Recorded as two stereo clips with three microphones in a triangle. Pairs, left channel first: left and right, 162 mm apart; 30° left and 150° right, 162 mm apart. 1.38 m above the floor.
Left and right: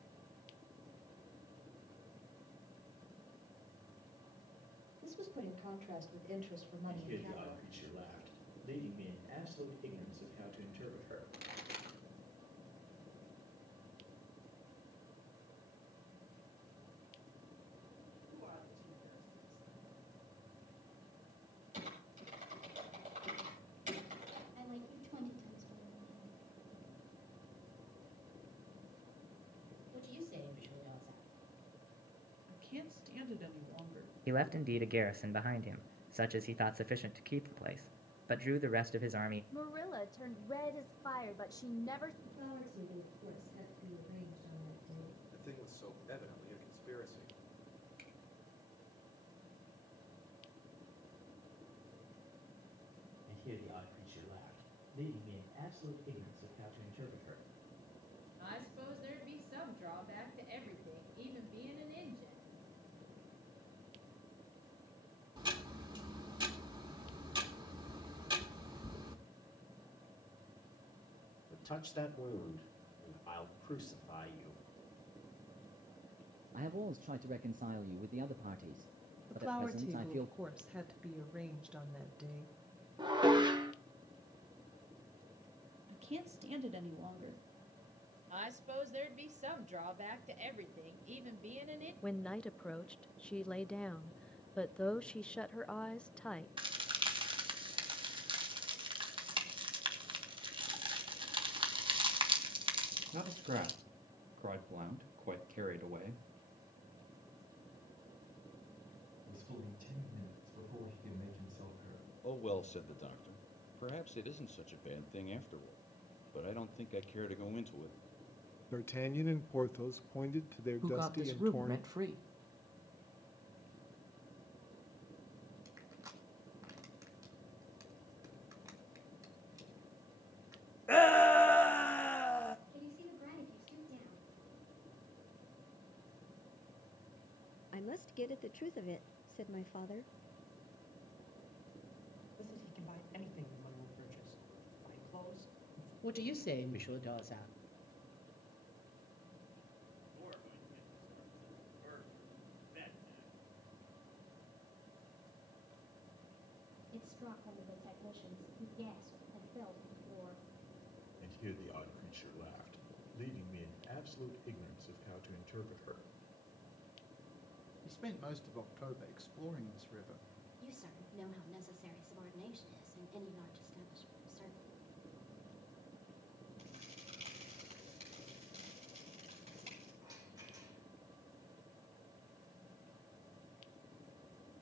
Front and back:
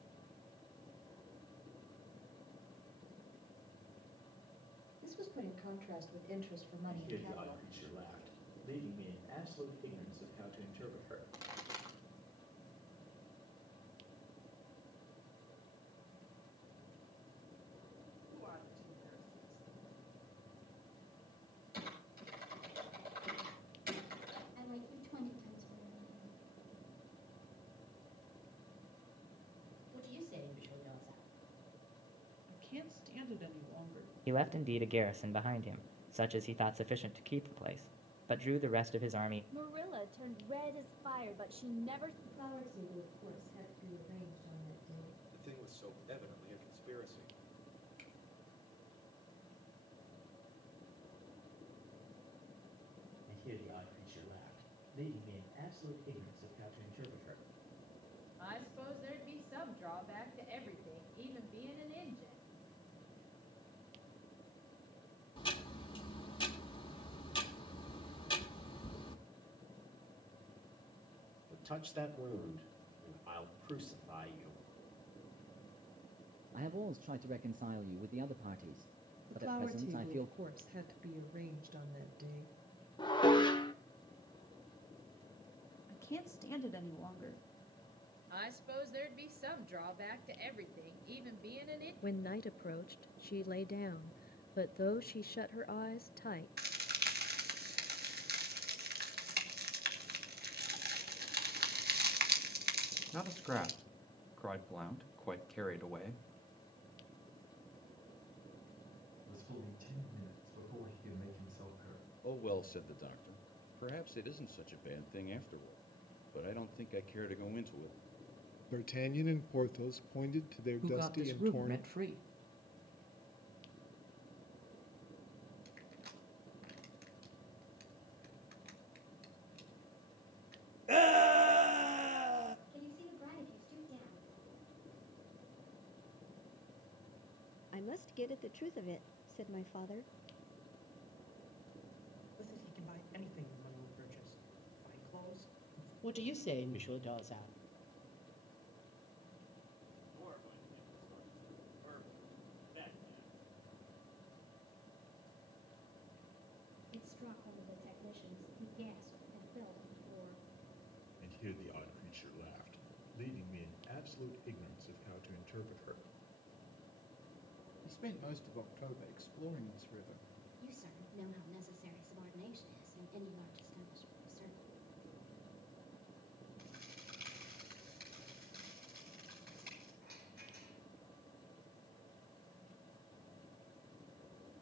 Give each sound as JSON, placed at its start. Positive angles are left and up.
{"t": 5.0, "sound": "a woman speaking", "azimuth_deg": -135, "distance_m": 4.5}
{"t": 6.9, "sound": "a man speaking", "azimuth_deg": -85, "distance_m": 4.0}
{"t": 11.3, "sound": "a pop", "azimuth_deg": -80, "distance_m": 3.0}
{"t": 18.2, "sound": "a woman speaking", "azimuth_deg": -125, "distance_m": 8.5}
{"t": 21.7, "sound": "typing on a keyboard", "azimuth_deg": -130, "distance_m": 7.5}
{"t": 24.6, "sound": "a woman speaking", "azimuth_deg": -130, "distance_m": 6.5}
{"t": 29.9, "sound": "a woman speaking", "azimuth_deg": -115, "distance_m": 8.5}
{"t": 32.5, "sound": "a woman speaking", "azimuth_deg": -115, "distance_m": 2.0}
{"t": 34.3, "sound": "a man speaking", "azimuth_deg": -105, "distance_m": 0.9}
{"t": 39.5, "sound": "a woman speaking", "azimuth_deg": 160, "distance_m": 1.1}
{"t": 42.2, "sound": "a woman speaking", "azimuth_deg": -110, "distance_m": 9.0}
{"t": 45.3, "sound": "a man speaking", "azimuth_deg": 165, "distance_m": 3.5}
{"t": 48.0, "sound": "a finger snap", "azimuth_deg": -110, "distance_m": 2.5}
{"t": 53.3, "sound": "a man speaking", "azimuth_deg": -135, "distance_m": 3.5}
{"t": 58.4, "sound": "a woman speaking", "azimuth_deg": -70, "distance_m": 2.5}
{"t": 65.4, "sound": "ticking", "azimuth_deg": -30, "distance_m": 2.0}
{"t": 71.5, "sound": "a man speaking", "azimuth_deg": 155, "distance_m": 3.5}
{"t": 76.5, "sound": "a man speaking", "azimuth_deg": -120, "distance_m": 0.7}
{"t": 79.3, "sound": "a woman speaking", "azimuth_deg": -175, "distance_m": 1.6}
{"t": 83.0, "sound": "dishes clattering", "azimuth_deg": -30, "distance_m": 1.0}
{"t": 85.9, "sound": "a woman speaking", "azimuth_deg": -40, "distance_m": 2.0}
{"t": 88.3, "sound": "a woman speaking", "azimuth_deg": -135, "distance_m": 1.2}
{"t": 92.0, "sound": "a woman speaking", "azimuth_deg": 5, "distance_m": 0.5}
{"t": 96.6, "sound": "a crack", "azimuth_deg": -150, "distance_m": 1.6}
{"t": 103.1, "sound": "a man speaking", "azimuth_deg": -60, "distance_m": 1.7}
{"t": 109.3, "sound": "a man speaking", "azimuth_deg": -120, "distance_m": 8.0}
{"t": 112.2, "sound": "a man speaking", "azimuth_deg": 50, "distance_m": 1.1}
{"t": 118.7, "sound": "a man speaking", "azimuth_deg": 20, "distance_m": 0.6}
{"t": 120.8, "sound": "a woman speaking", "azimuth_deg": -155, "distance_m": 1.2}
{"t": 125.7, "sound": "crushing", "azimuth_deg": -160, "distance_m": 2.0}
{"t": 130.9, "sound": "a shout", "azimuth_deg": 170, "distance_m": 1.7}
{"t": 132.7, "sound": "a woman speaking", "azimuth_deg": -90, "distance_m": 6.5}
{"t": 137.7, "sound": "a woman speaking", "azimuth_deg": 65, "distance_m": 0.5}
{"t": 142.4, "sound": "a man speaking", "azimuth_deg": 55, "distance_m": 3.0}
{"t": 146.0, "sound": "a woman speaking", "azimuth_deg": 75, "distance_m": 1.5}
{"t": 150.1, "sound": "a man speaking", "azimuth_deg": -95, "distance_m": 3.5}
{"t": 156.9, "sound": "a woman speaking", "azimuth_deg": -155, "distance_m": 2.0}
{"t": 161.2, "sound": "a man speaking", "azimuth_deg": 40, "distance_m": 2.5}
{"t": 167.8, "sound": "a man speaking", "azimuth_deg": 5, "distance_m": 1.3}
{"t": 170.6, "sound": "a woman speaking", "azimuth_deg": -175, "distance_m": 4.5}
{"t": 176.6, "sound": "a crack", "azimuth_deg": -135, "distance_m": 8.5}
{"t": 180.0, "sound": "a rattle", "azimuth_deg": -155, "distance_m": 6.5}